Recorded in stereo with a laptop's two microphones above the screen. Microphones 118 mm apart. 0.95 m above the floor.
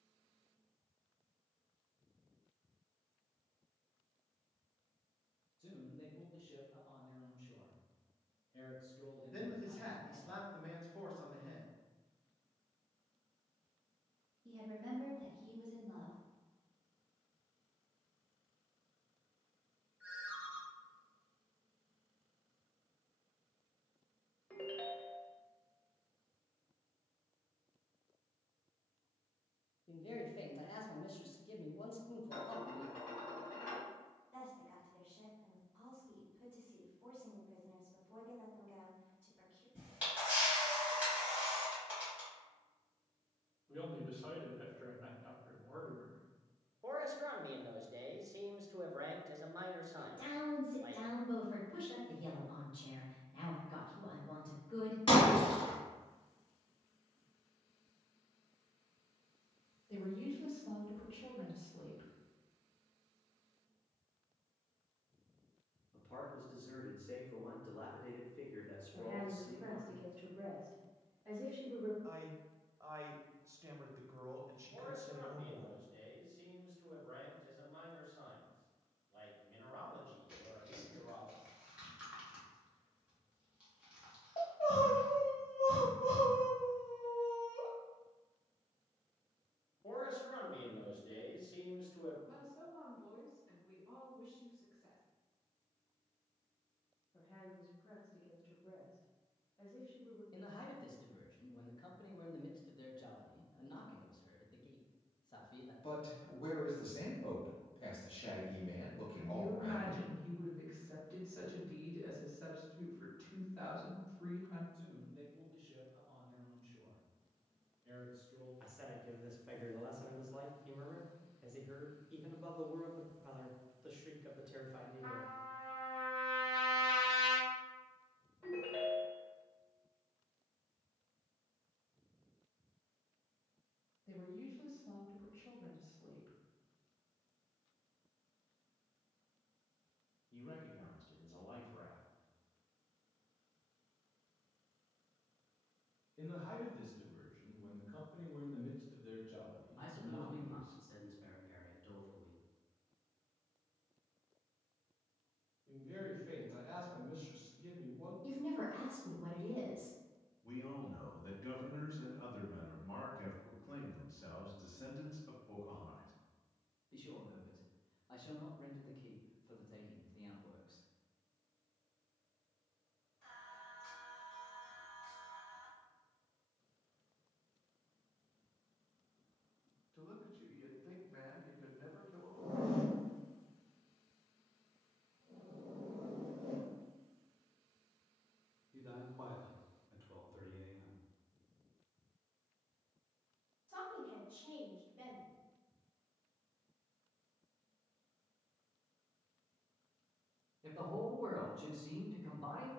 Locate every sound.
5.6 s a man speaking: 45° left (ahead or behind), 0.7 m
9.3 s a man speaking: 5° left (ahead or behind), 0.7 m
14.4 s a woman speaking: 35° right (ahead or behind), 1.0 m
20.0 s a ringtone: 15° right (ahead or behind), 0.5 m
24.5 s a ringtone: 10° left (ahead or behind), 0.5 m
29.9 s a man speaking: 50° left (ahead or behind), 0.6 m
32.3 s dishes clattering: 10° left (ahead or behind), 1.9 m
34.3 s a woman speaking: 15° right (ahead or behind), 1.7 m
39.8 s a camera shutter: 15° right (ahead or behind), 1.8 m
43.7 s a man speaking: 15° right (ahead or behind), 1.6 m
46.8 s a man speaking: 30° right (ahead or behind), 0.6 m
50.0 s a woman speaking: 45° left (ahead or behind), 1.2 m
55.1 s breaking glass: 45° left (ahead or behind), 1.1 m
59.9 s a woman speaking: 55° left (ahead or behind), 1.1 m
65.9 s a man speaking: 15° left (ahead or behind), 1.0 m
68.9 s a woman speaking: 15° right (ahead or behind), 1.9 m
72.0 s a man speaking: 25° right (ahead or behind), 0.7 m
74.7 s a man speaking: 10° left (ahead or behind), 1.8 m
80.3 s tearing paper: 10° right (ahead or behind), 0.8 m
84.4 s crying: 60° left (ahead or behind), 1.2 m
89.8 s a man speaking: 40° left (ahead or behind), 1.0 m
92.3 s a woman speaking: 15° left (ahead or behind), 1.2 m
97.1 s a woman speaking: 35° left (ahead or behind), 0.8 m
100.3 s a man speaking: 40° left (ahead or behind), 0.5 m
105.8 s a man speaking: 50° left (ahead or behind), 1.0 m
109.2 s a woman speaking: 5° left (ahead or behind), 1.6 m
114.7 s a man speaking: 35° right (ahead or behind), 1.4 m
118.6 s a man speaking: 5° right (ahead or behind), 0.8 m
125.0 s a trumpet: 45° left (ahead or behind), 1.4 m
128.4 s a ringtone: 15° left (ahead or behind), 1.8 m
134.1 s a woman speaking: 30° left (ahead or behind), 0.9 m
140.3 s a man speaking: 55° left (ahead or behind), 0.5 m
146.2 s a man speaking: 10° left (ahead or behind), 0.7 m
149.8 s a man speaking: 20° left (ahead or behind), 1.3 m
155.7 s a man speaking: 15° right (ahead or behind), 1.7 m
158.2 s a woman speaking: 20° right (ahead or behind), 1.2 m
160.4 s a man speaking: 25° left (ahead or behind), 0.7 m
166.9 s a man speaking: 40° left (ahead or behind), 0.8 m
173.2 s singing: 5° left (ahead or behind), 1.8 m
179.9 s a man speaking: centre (ahead or behind), 1.4 m
182.4 s a zipper: centre (ahead or behind), 1.2 m
188.7 s a man speaking: 25° right (ahead or behind), 0.7 m
193.7 s a woman speaking: 15° right (ahead or behind), 1.6 m
200.6 s a man speaking: 30° right (ahead or behind), 1.8 m